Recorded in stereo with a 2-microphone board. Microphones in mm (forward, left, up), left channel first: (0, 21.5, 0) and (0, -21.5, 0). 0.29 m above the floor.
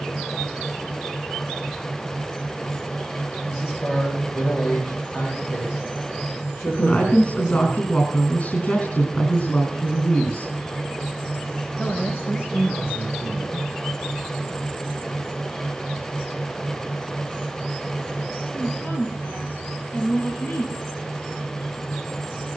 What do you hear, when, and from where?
3.5 s a man speaking: 80° left, 9 m
6.7 s a woman speaking: 35° left (ahead or behind), 3.5 m
11.8 s a man speaking: 70° left (ahead or behind), 2.5 m
18.5 s a woman speaking: 50° left (ahead or behind), 6 m